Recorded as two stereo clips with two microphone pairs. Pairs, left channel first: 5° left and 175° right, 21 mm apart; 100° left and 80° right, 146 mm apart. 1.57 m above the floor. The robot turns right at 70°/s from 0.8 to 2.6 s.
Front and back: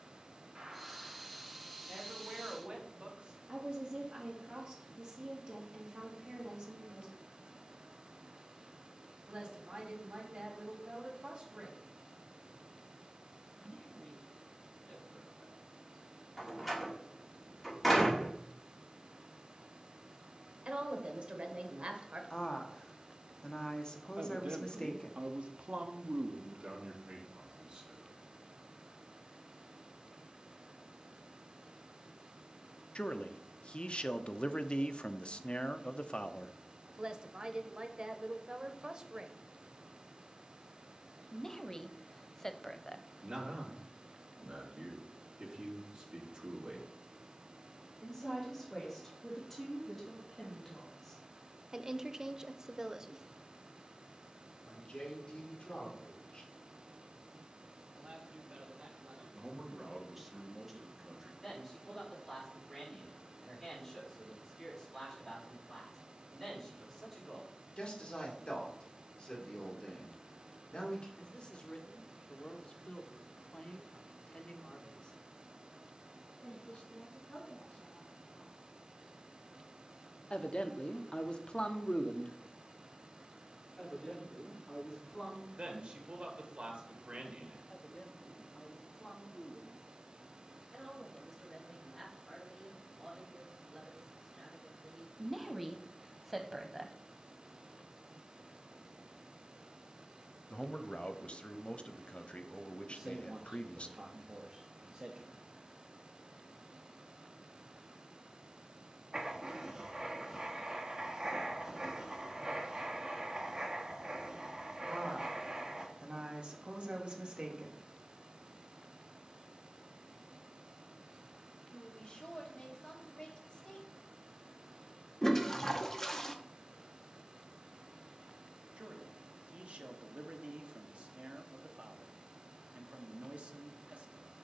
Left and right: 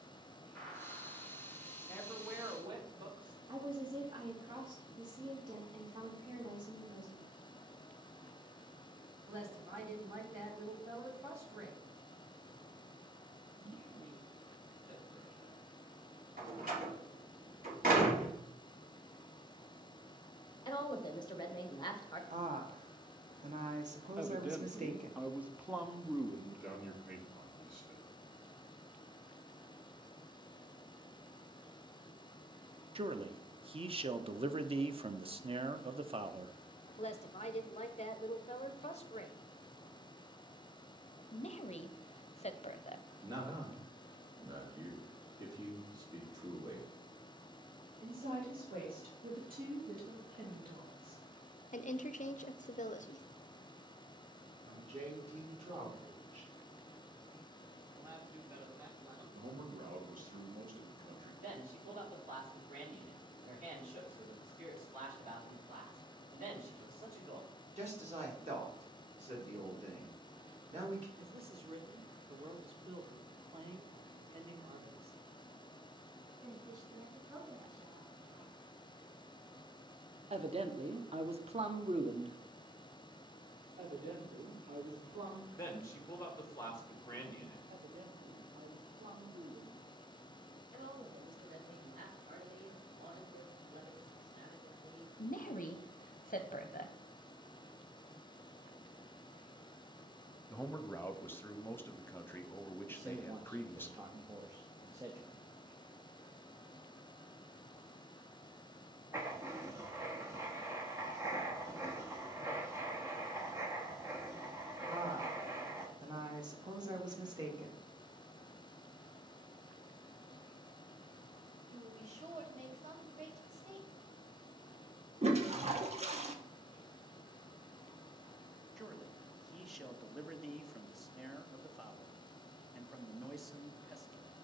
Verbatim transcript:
Everywhere are wet books. I was as if I had crossed the sea of death and found paradise in the present. Listen, I didn't like that little velvet bus ring. And all of them, Mister Redmayne laughed hard. Ah, and I suppose I was mistaken. I was plumb ruined down your great arms. Surely he shall deliver thee from the snare of the fowler. Blessed if I didn't like that little feller fuss ring. Mary, said Bertha. Not I, not you, if you speak truly. Inside his waist were the two little penny toys. An interchange of civility. J D Trowbridge. Homer Roud was through most of the country. Then she pulled out the flask with brandy in it, and her hand shook so that the spirit splashed about in the flask. And then she took such a gulp. Just as I thought, said the old dame. Now we can... As this is written, the world is filled with the claim of impending armies. Evidently, I was plumb ruined. Evidently, I was plumb... Then she pulled out the flask with brandy in it. Evidently, I was plumb ruined. And all of them, Mister Redmayne laughed heartily, audibly, letters, extravagantly. Mary, said Bertha. The homeward route was through most of the country over which they had previously. Cotton Forest, et cetera. I was mistaken. You will be sure to make some great mistake. Surely he shall deliver thee from the snare of the fowler, and from the noisome pestilence.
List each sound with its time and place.
0.6 s a gunshot: 175° left, 3 m; by 1.6 s 125° right, 3 m
1.9 s a woman speaking: 170° left, 1.4 m; by 3.4 s 135° right, 1.4 m
3.5 s a woman speaking: 140° right, 3 m
9.3 s a woman speaking: 150° right, 2.0 m
13.6 s a woman speaking: 55° right, 4.5 m
16.4 s a door slam: 85° right, 2.5 m
20.6 s a woman speaking: 160° left, 1.3 m
22.3 s a woman speaking: 50° right, 1.1 m
24.2 s a man speaking: 160° right, 0.8 m
26.5 s a man speaking: 155° right, 2.5 m
33.0 s a man speaking: 30° right, 0.6 m
37.0 s a woman speaking: 140° left, 0.8 m
41.3 s a woman speaking: 65° left, 0.5 m
43.2 s a man speaking: 140° right, 2 m
48.0 s a woman speaking: 85° right, 2.5 m
51.7 s a woman speaking: 120° left, 0.5 m
54.7 s a man speaking: 40° right, 2.5 m
58.0 s a man speaking: 150° right, 2 m
59.3 s a man speaking: 100° right, 1.9 m
61.4 s a man speaking: 90° right, 4.5 m
67.8 s a man speaking: 40° right, 2.5 m
71.2 s a man speaking: 35° right, 1.3 m
76.4 s a woman speaking: 15° right, 2.5 m
80.3 s a man speaking: 35° right, 0.8 m
83.8 s a man speaking: 70° right, 4.5 m
85.6 s a man speaking: 170° left, 1.8 m
87.7 s a man speaking: 60° right, 1.1 m
90.7 s a woman speaking: 95° right, 2.5 m
95.2 s a woman speaking: 105° left, 0.6 m
100.5 s a man speaking: 25° left, 0.7 m
102.9 s a man speaking: 150° right, 0.8 m
109.1 s writing: 140° right, 1.2 m
114.9 s a woman speaking: 140° right, 1.4 m
121.7 s a woman speaking: 45° right, 1.8 m
125.2 s a toilet flushing: 60° right, 0.8 m
128.8 s a man speaking: 170° right, 0.9 m